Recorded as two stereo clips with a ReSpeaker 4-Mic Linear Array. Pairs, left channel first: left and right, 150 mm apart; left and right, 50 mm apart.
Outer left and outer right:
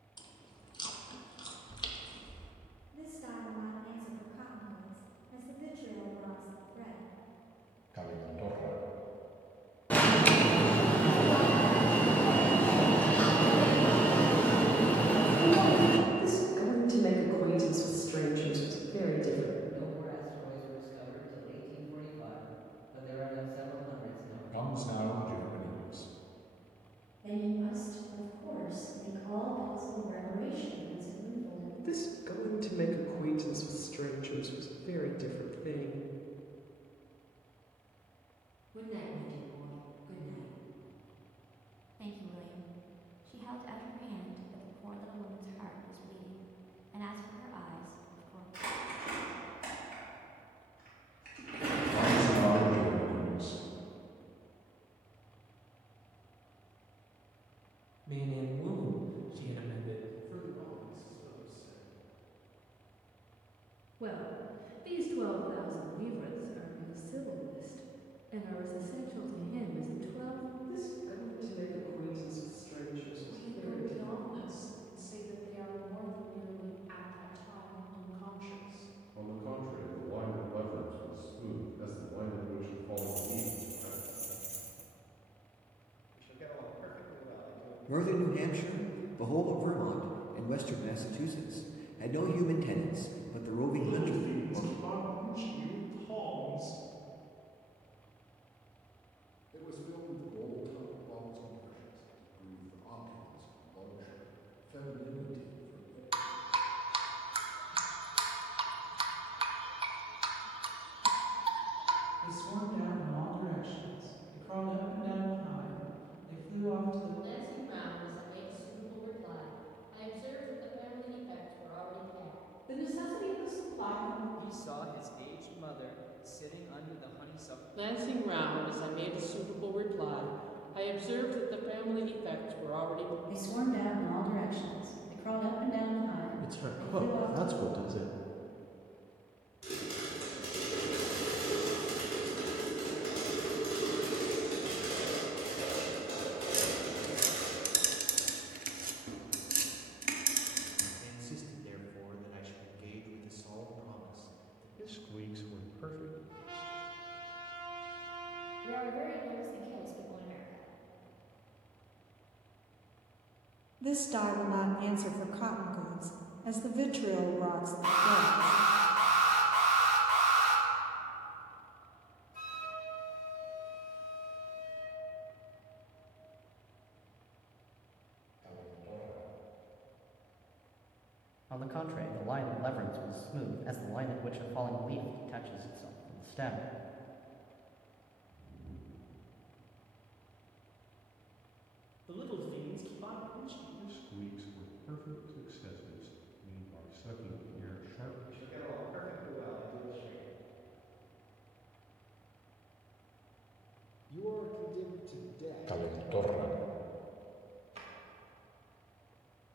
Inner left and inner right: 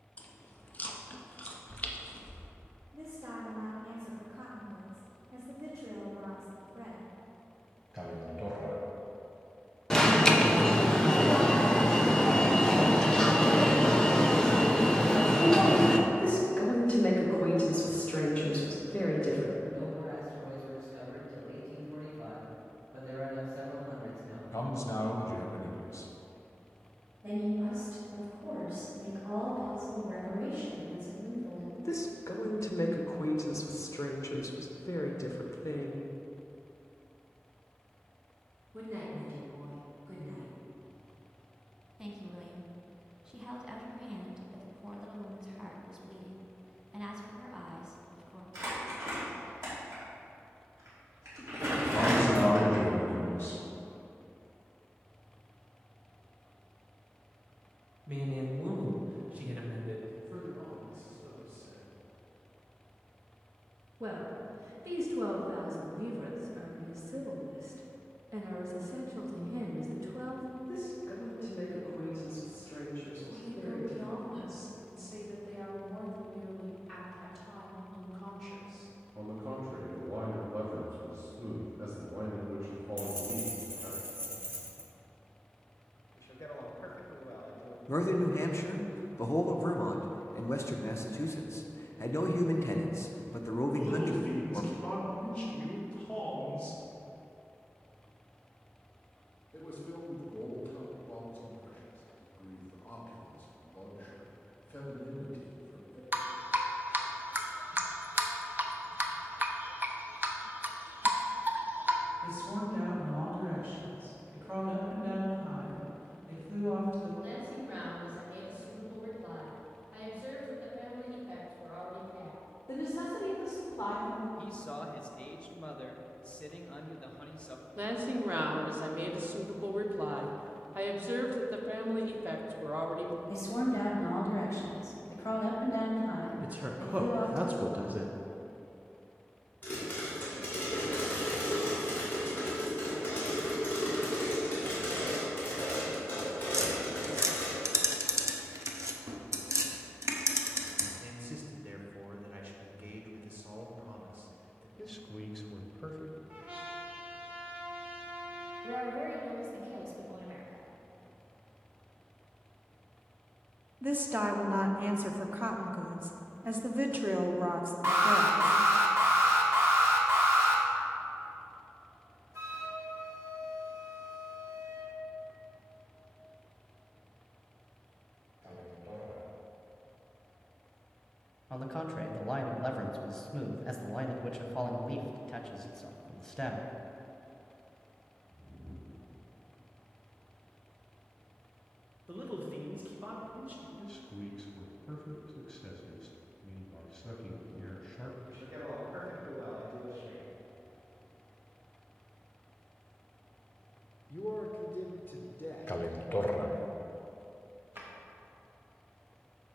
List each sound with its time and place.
0.2 s chewing: 30° left (ahead or behind), 0.7 m
2.9 s a woman speaking: 70° right (ahead or behind), 1.1 m
7.9 s a man speaking: 15° right (ahead or behind), 0.9 m
9.9 s an alarm: 10° left (ahead or behind), 0.6 m
16.1 s a woman speaking: 20° left (ahead or behind), 1.8 m
19.7 s a man speaking: 75° right (ahead or behind), 1.6 m
24.5 s a man speaking: 75° left (ahead or behind), 1.0 m
27.2 s a woman speaking: 55° right (ahead or behind), 2.5 m
31.7 s a woman speaking: 85° left, 0.8 m
38.7 s a woman speaking: 55° right (ahead or behind), 1.4 m
42.0 s a woman speaking: 10° right (ahead or behind), 1.0 m
48.5 s crumpling: 75° right (ahead or behind), 2.5 m
51.9 s a man speaking: 40° left (ahead or behind), 2.5 m
58.1 s a man speaking: 30° right (ahead or behind), 1.4 m
60.1 s a man speaking: 65° right (ahead or behind), 1.4 m
64.0 s a woman speaking: 75° right (ahead or behind), 1.3 m
70.6 s a woman speaking: 45° left (ahead or behind), 1.2 m
73.2 s a woman speaking: 5° left (ahead or behind), 2.5 m
79.2 s a man speaking: 70° right (ahead or behind), 1.0 m
83.0 s keys jangling: 45° right (ahead or behind), 1.0 m
86.2 s a man speaking: 70° left (ahead or behind), 1.3 m
87.9 s a man speaking: 65° left (ahead or behind), 0.7 m
93.7 s a man speaking: 20° left (ahead or behind), 1.6 m
99.5 s a man speaking: 30° left (ahead or behind), 1.6 m
106.1 s dripping: 40° right (ahead or behind), 0.6 m
112.2 s a woman speaking: 45° right (ahead or behind), 2.5 m
117.2 s a woman speaking: 30° right (ahead or behind), 2 m
122.7 s a woman speaking: 70° left (ahead or behind), 1.1 m
124.4 s a man speaking: 20° left (ahead or behind), 0.7 m
127.8 s a woman speaking: 40° right (ahead or behind), 0.8 m
133.3 s a woman speaking: 70° left (ahead or behind), 1.5 m
136.4 s a woman speaking: 35° right (ahead or behind), 0.5 m
139.6 s a pop: 40° left (ahead or behind), 2.5 m
146.5 s tapping: 70° right (ahead or behind), 0.6 m
151.0 s a man speaking: 40° right (ahead or behind), 1.0 m
154.8 s a man speaking: 5° left (ahead or behind), 0.7 m
156.3 s a trumpet: 30° right (ahead or behind), 0.7 m
158.6 s a woman speaking: 50° right (ahead or behind), 1.2 m
163.8 s a woman speaking: 40° right (ahead or behind), 0.6 m
167.8 s an alarm: 50° right (ahead or behind), 1.0 m
172.3 s a flute: 65° right (ahead or behind), 1.7 m
178.4 s a man speaking: 65° right (ahead or behind), 1.6 m
181.5 s a man speaking: 10° left (ahead or behind), 0.7 m
188.3 s a whoosh: 55° right (ahead or behind), 1.7 m
192.1 s a man speaking: 35° right (ahead or behind), 1.3 m
193.8 s a man speaking: centre (ahead or behind), 0.8 m
198.3 s a man speaking: 80° right, 1.6 m
204.1 s a man speaking: 40° left (ahead or behind), 0.6 m
205.7 s a man speaking: 40° left (ahead or behind), 0.6 m
207.8 s a drawer: 45° right (ahead or behind), 1.1 m